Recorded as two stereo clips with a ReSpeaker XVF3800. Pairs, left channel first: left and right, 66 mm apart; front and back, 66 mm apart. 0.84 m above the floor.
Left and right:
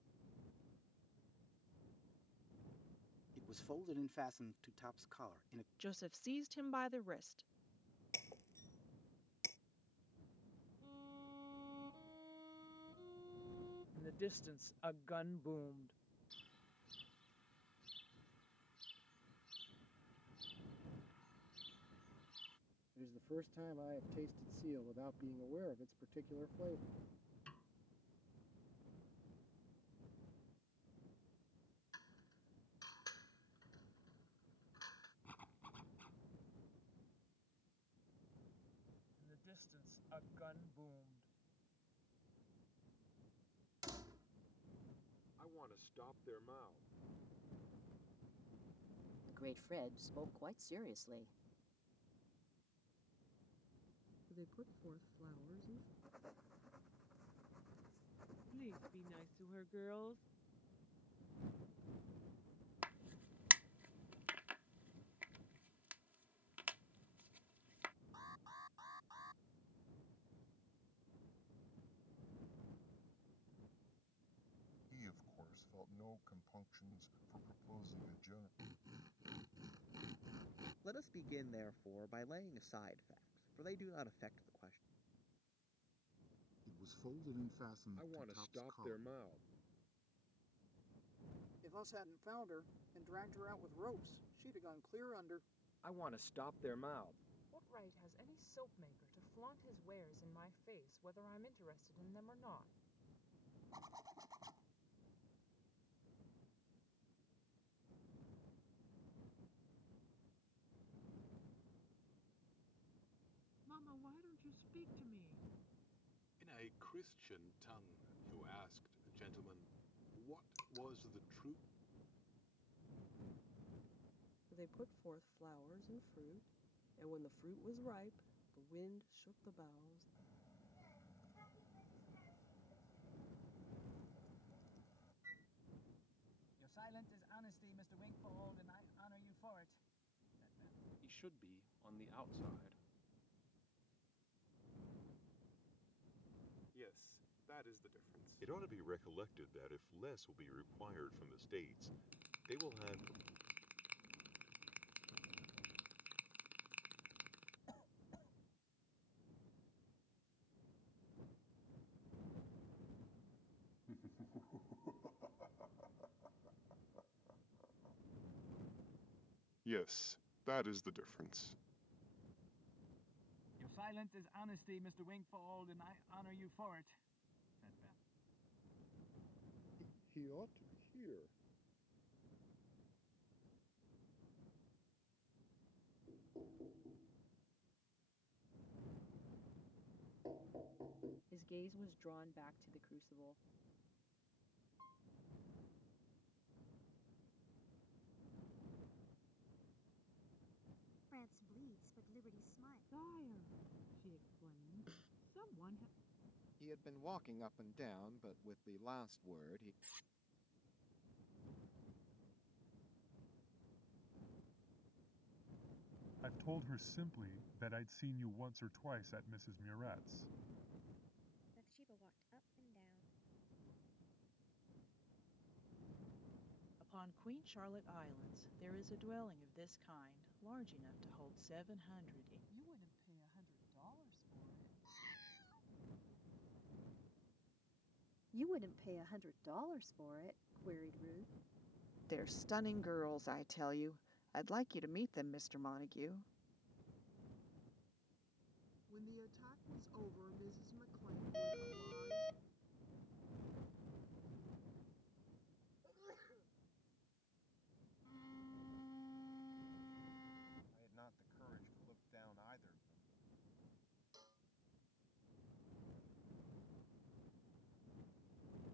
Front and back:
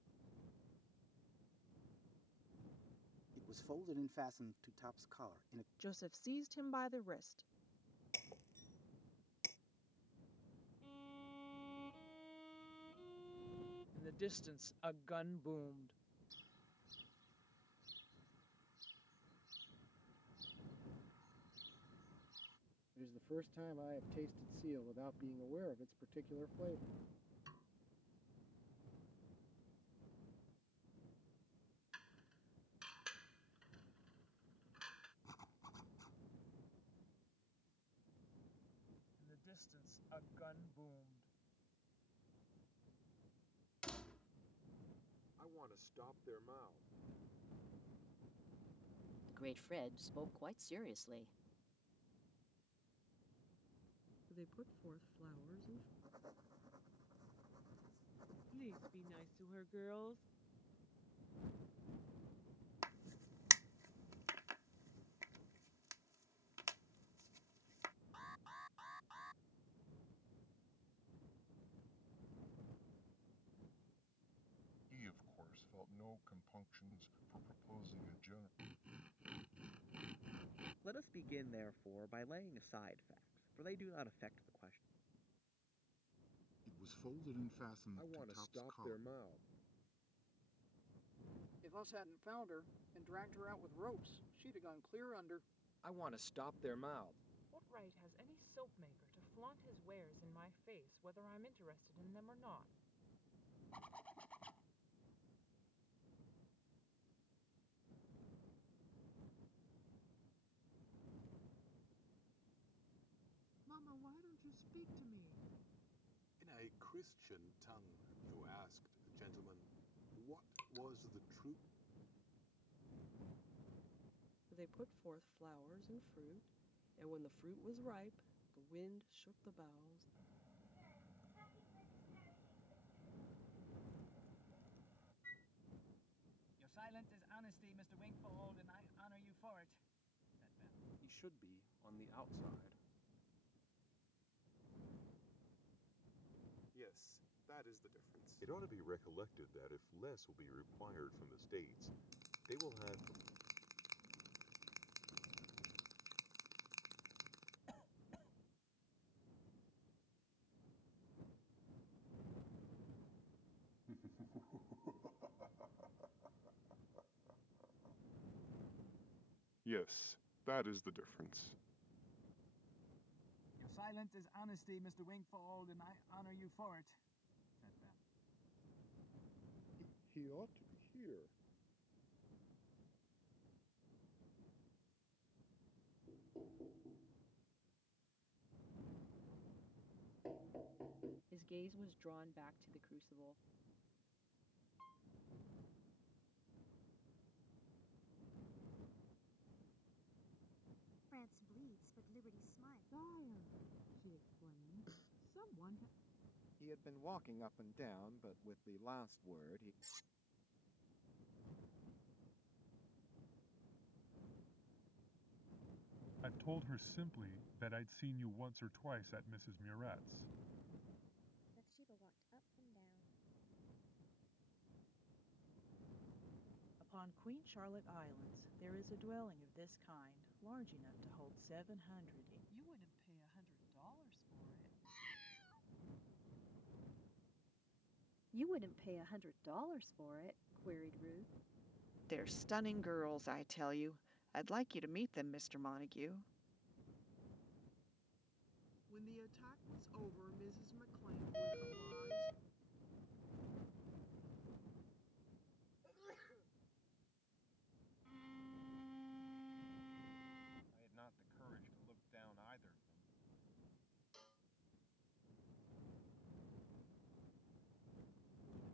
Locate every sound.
3.4 s a man speaking: 175° right
5.8 s a woman speaking: straight ahead
8.1 s breaking glass: 45° left
10.8 s a violin: 85° right
13.9 s a woman speaking: 70° left
16.3 s a bird: 165° left
23.0 s a man speaking: 125° right
27.5 s a snare drum: 165° left
31.9 s dishes clattering: 100° left
35.2 s a zipper: 25° left
39.2 s a woman speaking: 40° right
43.8 s a door slam: 75° right
45.4 s a man speaking: 145° left
49.3 s a woman speaking: 95° right
54.3 s a woman speaking: 80° right
56.0 s writing: straight behind
58.5 s a woman speaking: 50° left
62.8 s a crack: 150° right
68.1 s an alarm: 100° right
74.9 s a man speaking: 65° left
78.6 s sawing: 110° right
80.8 s a man speaking: 55° left
86.7 s a man speaking: 80° right
88.0 s a man speaking: 20° right
91.6 s a woman speaking: 115° right
95.8 s a man speaking: 75° left
97.5 s a woman speaking: 120° left
103.7 s a zipper: 70° right
113.7 s a woman speaking: 150° right
116.4 s a man speaking: 160° left
120.5 s dripping: 55° left
124.5 s a woman speaking: 100° left
130.2 s a child speaking: 125° left
135.2 s a flute: 50° right
136.6 s a man speaking: 105° left
141.0 s a man speaking: 25° left
146.7 s a man speaking: 35° left
148.4 s a man speaking: 5° right
152.1 s a finger snap: 155° right
157.7 s a cough: 90° left
163.9 s laughter: 135° left
169.7 s a man speaking: 25° left
173.6 s a man speaking: 25° right
179.8 s a man speaking: 45° left
186.1 s knocking: 100° right
191.3 s a woman speaking: 120° left
194.8 s a piano: 95° right
201.1 s a woman speaking: 45° left
202.9 s a woman speaking: 25° left
204.9 s a snare drum: 15° right
206.6 s a man speaking: 15° left
209.8 s cutlery clinking: 155° right
216.2 s a man speaking: 130° right
221.6 s a woman speaking: 10° left
226.8 s a woman speaking: 160° right
232.5 s a woman speaking: 95° right
234.8 s a cat meowing: 70° left
238.3 s a woman speaking: 125° right
242.1 s a woman speaking: 85° left
248.9 s a woman speaking: 100° right
251.3 s a doorbell: 20° left
255.8 s a sneeze: 95° right
258.1 s a violin: 95° left
260.7 s a man speaking: 65° left
264.1 s a cowbell: 80° right